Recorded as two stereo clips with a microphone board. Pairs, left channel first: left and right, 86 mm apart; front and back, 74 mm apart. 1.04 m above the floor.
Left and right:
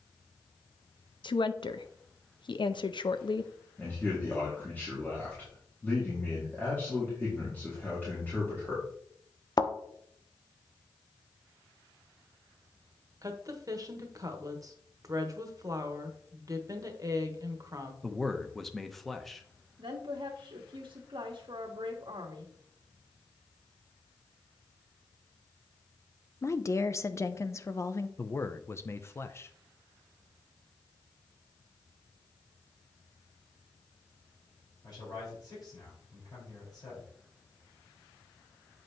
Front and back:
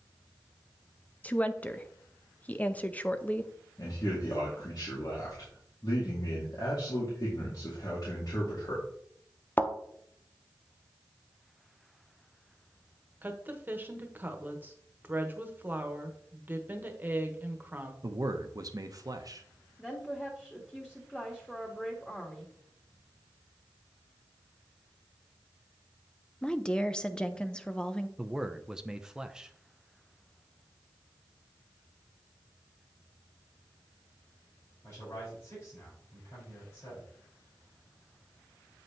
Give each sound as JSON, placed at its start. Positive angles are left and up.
{"t": 1.2, "sound": "a woman speaking", "azimuth_deg": 70, "distance_m": 0.5}
{"t": 3.8, "sound": "a man speaking", "azimuth_deg": 25, "distance_m": 2.5}
{"t": 9.6, "sound": "a thud", "azimuth_deg": 60, "distance_m": 0.7}
{"t": 13.2, "sound": "a woman speaking", "azimuth_deg": -120, "distance_m": 1.1}
{"t": 18.0, "sound": "a man speaking", "azimuth_deg": 180, "distance_m": 0.8}
{"t": 19.8, "sound": "a woman speaking", "azimuth_deg": -80, "distance_m": 1.3}
{"t": 26.4, "sound": "a woman speaking", "azimuth_deg": 70, "distance_m": 0.5}
{"t": 28.2, "sound": "a man speaking", "azimuth_deg": 110, "distance_m": 0.5}
{"t": 34.8, "sound": "a man speaking", "azimuth_deg": 50, "distance_m": 4.5}